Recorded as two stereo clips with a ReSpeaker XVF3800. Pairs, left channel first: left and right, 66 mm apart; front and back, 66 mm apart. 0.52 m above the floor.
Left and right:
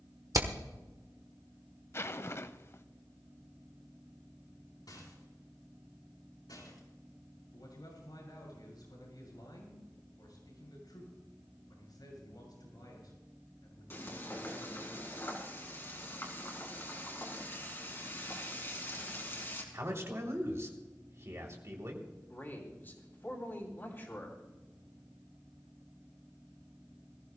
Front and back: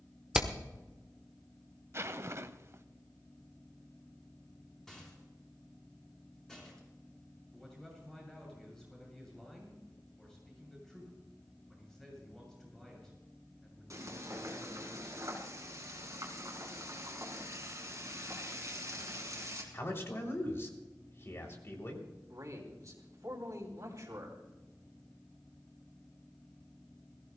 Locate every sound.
0.3 s hammering: 105° right, 1.2 m
1.9 s a zipper: 135° left, 0.5 m
4.9 s a rattle: 85° left, 5 m
7.5 s a man speaking: 85° left, 6.5 m
13.9 s frying: 145° left, 2.5 m
19.7 s a man speaking: 50° right, 3 m
22.3 s a man speaking: 150° left, 3 m